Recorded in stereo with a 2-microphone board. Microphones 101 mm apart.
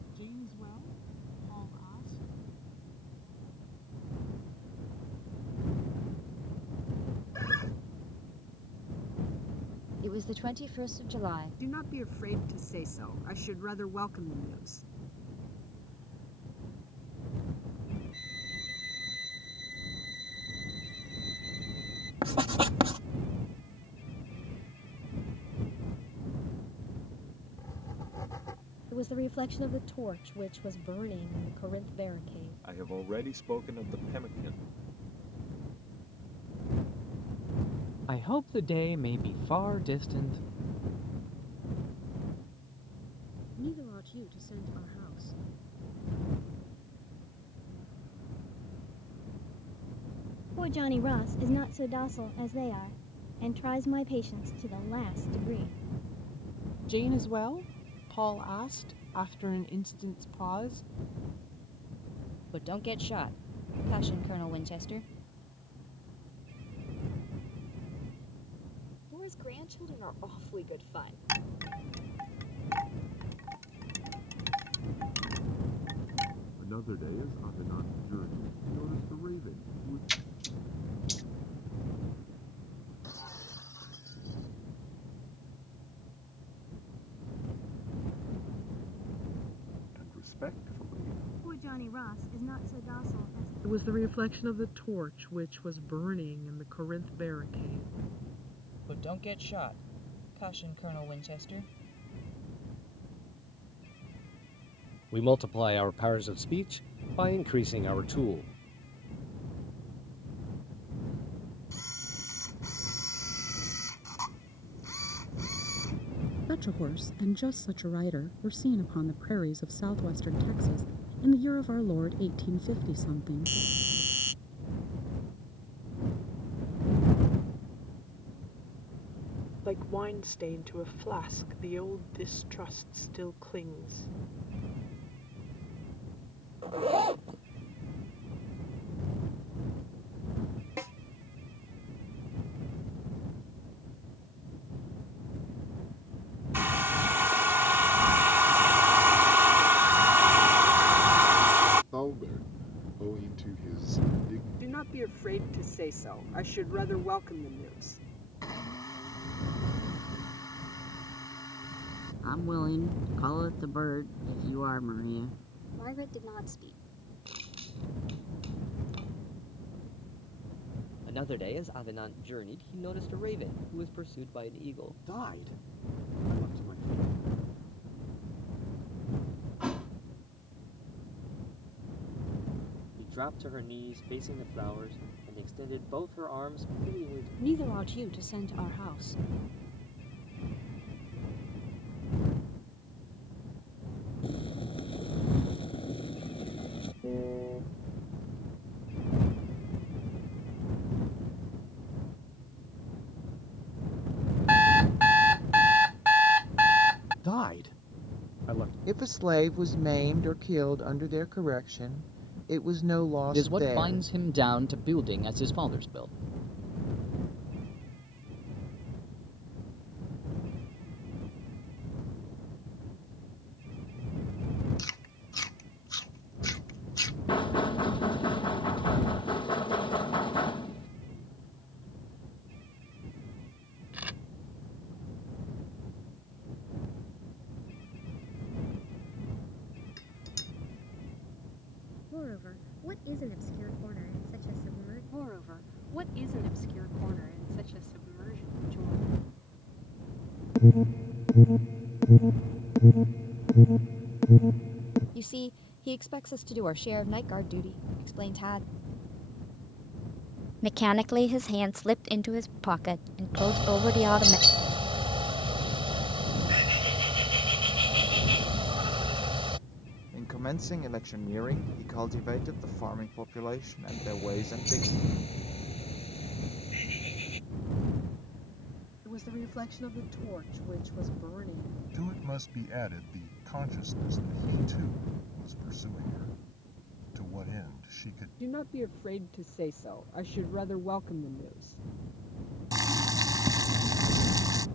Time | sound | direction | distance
0.1 | a woman speaking | 55° left (ahead or behind) | ?
7.3 | a guitar | 30° left (ahead or behind) | ?
10.0 | a woman speaking | 45° right (ahead or behind) | ?
11.6 | a woman speaking | 25° left (ahead or behind) | ?
18.1 | a violin | 5° right (ahead or behind) | ?
22.2 | writing | 65° right (ahead or behind) | ?
27.6 | writing | 35° left (ahead or behind) | ?
28.9 | a woman speaking | 70° left (ahead or behind) | ?
32.6 | a man speaking | 30° right (ahead or behind) | ?
38.1 | a man speaking | 55° left (ahead or behind) | ?
43.6 | a woman speaking | 45° left (ahead or behind) | ?
50.6 | a woman speaking | 80° left | ?
56.9 | a woman speaking | 55° left (ahead or behind) | ?
62.5 | a woman speaking | 65° left (ahead or behind) | ?
69.1 | a woman speaking | 85° left | ?
71.3 | a chime | 25° right (ahead or behind) | ?
76.6 | a man speaking | 60° left (ahead or behind) | ?
80.1 | a splash | centre (ahead or behind) | ?
83.0 | breaking glass | 30° left (ahead or behind) | ?
90.0 | a man speaking | 25° left (ahead or behind) | ?
91.4 | a woman speaking | 25° left (ahead or behind) | ?
93.6 | a woman speaking | 15° right (ahead or behind) | ?
98.9 | a woman speaking | 80° left | ?
105.1 | a man speaking | 65° left (ahead or behind) | ?
111.7 | a camera shutter | 30° left (ahead or behind) | ?
116.5 | a woman speaking | 45° left (ahead or behind) | ?
123.5 | a doorbell | 25° right (ahead or behind) | ?
129.7 | a woman speaking | 15° left (ahead or behind) | ?
136.6 | a zipper | 70° right (ahead or behind) | ?
140.8 | a snare drum | 25° right (ahead or behind) | ?
146.5 | a hair dryer | 20° right (ahead or behind) | ?
151.9 | a man speaking | centre (ahead or behind) | ?
154.6 | a woman speaking | 25° left (ahead or behind) | ?
158.4 | a blender | 35° left (ahead or behind) | ?
162.2 | a man speaking | 45° left (ahead or behind) | ?
165.8 | a woman speaking | 45° left (ahead or behind) | ?
167.2 | crushing | 70° right (ahead or behind) | ?
171.1 | a man speaking | 70° left (ahead or behind) | ?
175.1 | a man speaking | 60° left (ahead or behind) | ?
179.6 | a thud | 10° right (ahead or behind) | ?
183.0 | a man speaking | 50° right (ahead or behind) | ?
187.4 | a woman speaking | 60° left (ahead or behind) | ?
194.2 | boiling | 65° left (ahead or behind) | ?
197.0 | a piano | centre (ahead or behind) | ?
204.5 | an alarm clock | 20° right (ahead or behind) | ?
207.2 | a man speaking | 50° left (ahead or behind) | ?
208.9 | a woman speaking | 40° right (ahead or behind) | ?
213.3 | a man speaking | 55° right (ahead or behind) | ?
224.8 | chewing | 40° left (ahead or behind) | ?
227.3 | knocking | 55° left (ahead or behind) | ?
233.9 | a camera shutter | 15° right (ahead or behind) | ?
240.0 | dishes clattering | 35° left (ahead or behind) | ?
242.1 | a woman speaking | 30° left (ahead or behind) | ?
245.1 | a woman speaking | 10° left (ahead or behind) | ?
250.6 | an alarm | 30° left (ahead or behind) | ?
255.2 | a woman speaking | 55° left (ahead or behind) | ?
260.6 | a woman speaking | centre (ahead or behind) | ?
263.4 | a bird | 60° right (ahead or behind) | ?
270.1 | a man speaking | 35° left (ahead or behind) | ?
273.9 | a bird | 85° left | ?
279.1 | a woman speaking | 40° left (ahead or behind) | ?
281.9 | a man speaking | 35° right (ahead or behind) | ?
288.4 | a woman speaking | 80° left | ?
292.7 | boiling | 35° right (ahead or behind) | ?